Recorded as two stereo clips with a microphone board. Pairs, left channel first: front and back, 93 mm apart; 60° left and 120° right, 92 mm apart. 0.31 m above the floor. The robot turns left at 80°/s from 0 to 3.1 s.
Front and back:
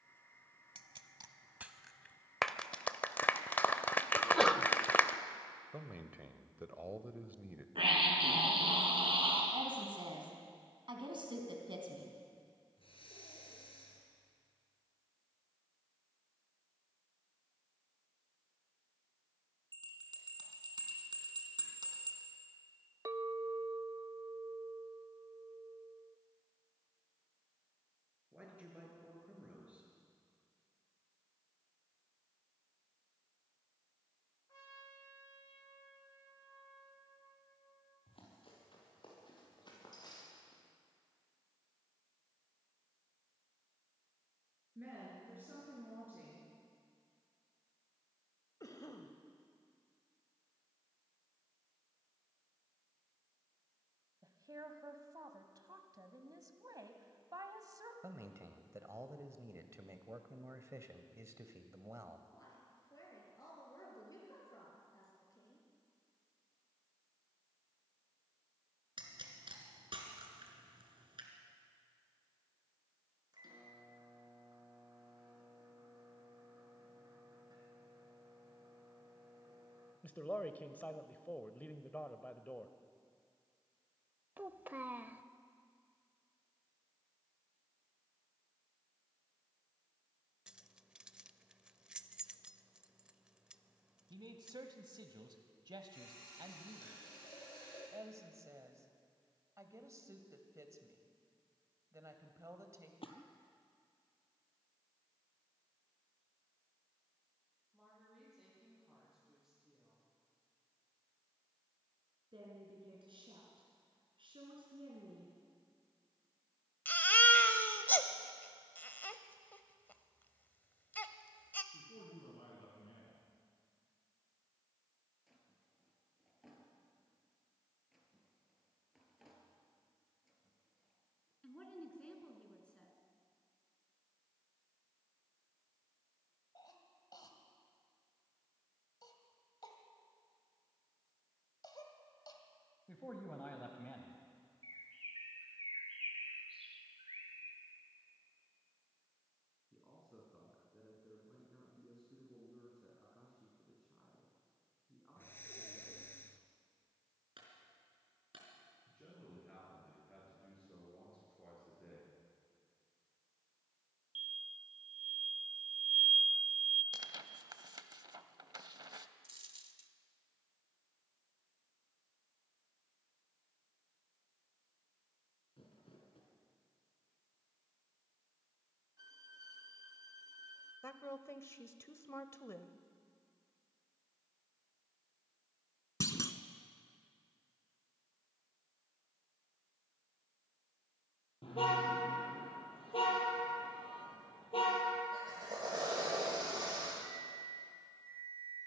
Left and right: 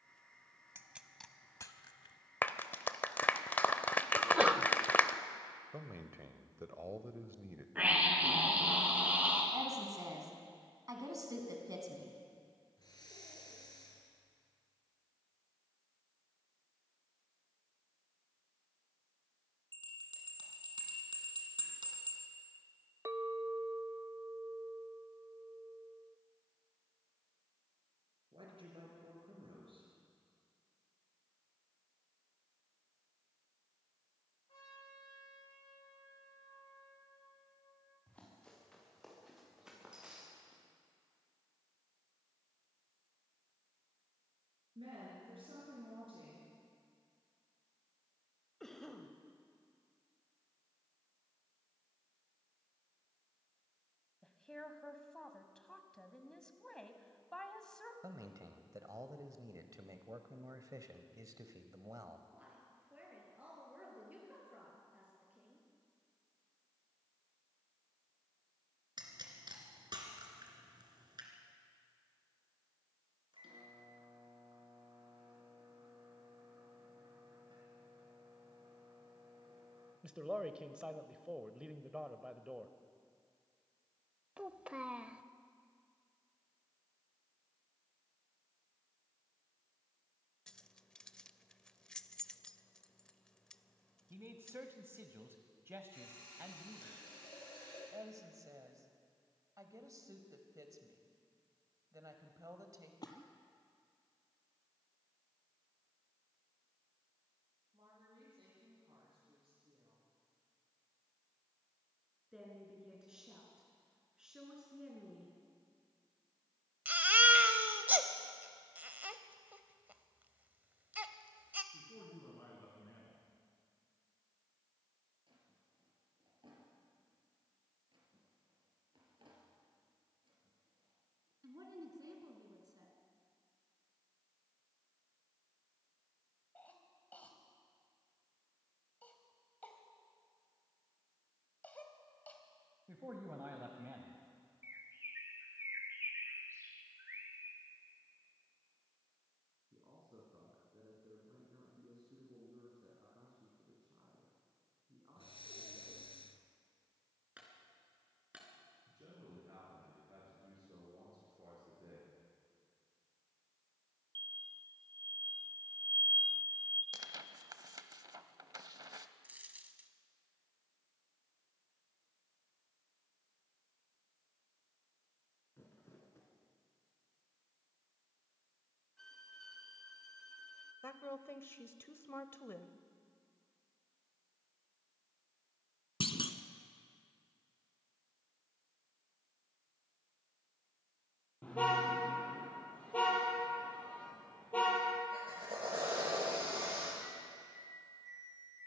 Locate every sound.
0.8 s a pop: straight behind, 0.8 m; by 2.2 s 65° left, 0.8 m
2.4 s a clap: 85° left, 0.7 m; by 5.1 s 30° left, 0.7 m
4.1 s a sneeze: 80° right, 1.0 m
5.7 s a man speaking: 135° right, 0.9 m
7.8 s a scream: 165° left, 4.5 m
9.5 s a woman speaking: 165° right, 3.5 m
12.8 s breathing: 20° left, 3 m
19.7 s a bell: 145° right, 2.5 m
23.1 s a clink: 155° right, 0.5 m
28.3 s a man speaking: 105° right, 5.5 m
34.5 s a trumpet: 45° left, 9 m
38.1 s running footsteps: 15° right, 6.5 m; by 40.6 s 50° right, 7.5 m
44.8 s a woman speaking: 110° right, 5.5 m
48.6 s a cough: 25° right, 1.2 m
54.2 s a woman speaking: 140° left, 1.7 m
58.0 s a man speaking: 140° right, 1.2 m
62.3 s a woman speaking: 50° right, 6 m
69.0 s a pop: 155° right, 2.5 m
73.3 s a microwave: 140° right, 4 m
80.0 s a man speaking: 50° right, 0.9 m
84.4 s a child speaking: 170° right, 0.7 m
90.5 s keys jangling: 120° left, 0.6 m
94.1 s a man speaking: 175° right, 1.3 m
95.9 s a running tap: 35° left, 9.5 m
97.9 s a woman speaking: 145° right, 1.9 m
103.0 s a splash: 15° left, 1.7 m
107.7 s a woman speaking: 95° right, 9 m
112.3 s a woman speaking: 155° left, 3.5 m
116.8 s a baby crying: 60° right, 1.0 m
121.7 s a man speaking: straight ahead, 4.5 m
125.3 s a drawer: 90° right, 4 m
131.4 s a woman speaking: 75° right, 3 m
136.6 s a cough: 5° right, 2 m
142.9 s a man speaking: 65° right, 1.6 m
144.6 s a bird: straight behind, 1.8 m
149.7 s a man speaking: 85° right, 3 m
155.2 s breathing: 65° left, 1.0 m
157.4 s a clunk: 165° left, 4.5 m
158.9 s a man speaking: 80° right, 6.5 m
164.2 s an explosion: 10° right, 0.7 m
166.9 s tearing paper: 150° right, 0.8 m
169.2 s a dropped coin: 170° left, 1.0 m
175.6 s crumpling: straight ahead, 3 m
179.0 s a violin: 145° left, 1.6 m
180.8 s a woman speaking: 25° left, 1.0 m
186.0 s a clunk: 55° left, 0.9 m
191.4 s a car horn: 15° right, 3 m
195.1 s a drill: 135° right, 8.5 m
197.0 s an alarm clock: 175° right, 5 m